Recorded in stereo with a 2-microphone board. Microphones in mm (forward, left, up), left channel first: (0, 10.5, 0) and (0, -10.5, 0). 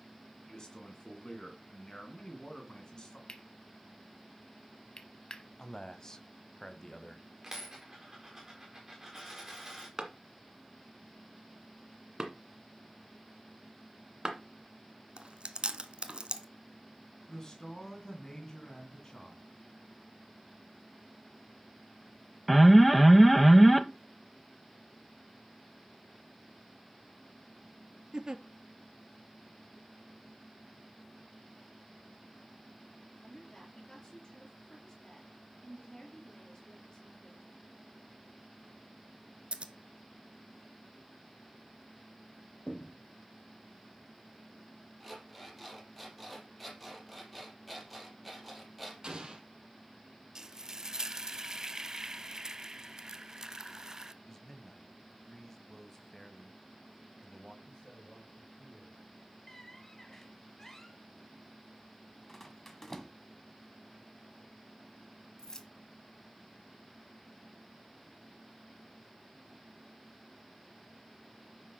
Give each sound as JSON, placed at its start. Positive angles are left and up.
{"t": 0.5, "sound": "a man speaking", "side_deg": 30, "distance_m": 2.5}
{"t": 3.3, "sound": "cutlery clinking", "side_deg": 40, "distance_m": 0.8}
{"t": 5.6, "sound": "a man speaking", "side_deg": 25, "distance_m": 1.0}
{"t": 7.4, "sound": "a dropped coin", "side_deg": -25, "distance_m": 3.5}
{"t": 10.0, "sound": "a clap", "side_deg": -30, "distance_m": 1.7}
{"t": 15.2, "sound": "chewing", "side_deg": -50, "distance_m": 1.0}
{"t": 17.3, "sound": "a man speaking", "side_deg": 20, "distance_m": 2.0}
{"t": 22.5, "sound": "an alarm", "side_deg": 5, "distance_m": 0.6}
{"t": 28.1, "sound": "a giggle", "side_deg": -30, "distance_m": 0.6}
{"t": 33.2, "sound": "a woman speaking", "side_deg": 30, "distance_m": 4.5}
{"t": 39.5, "sound": "scissors", "side_deg": -65, "distance_m": 1.0}
{"t": 42.7, "sound": "a thud", "side_deg": 55, "distance_m": 4.0}
{"t": 45.0, "sound": "an alarm clock", "side_deg": 5, "distance_m": 4.0}
{"t": 49.0, "sound": "an explosion", "side_deg": -35, "distance_m": 2.5}
{"t": 50.4, "sound": "frying", "side_deg": -30, "distance_m": 0.5}
{"t": 54.2, "sound": "a man speaking", "side_deg": 20, "distance_m": 1.0}
{"t": 57.6, "sound": "a man speaking", "side_deg": 45, "distance_m": 4.0}
{"t": 59.5, "sound": "a squeak", "side_deg": 15, "distance_m": 1.2}
{"t": 65.4, "sound": "keys jangling", "side_deg": 30, "distance_m": 1.2}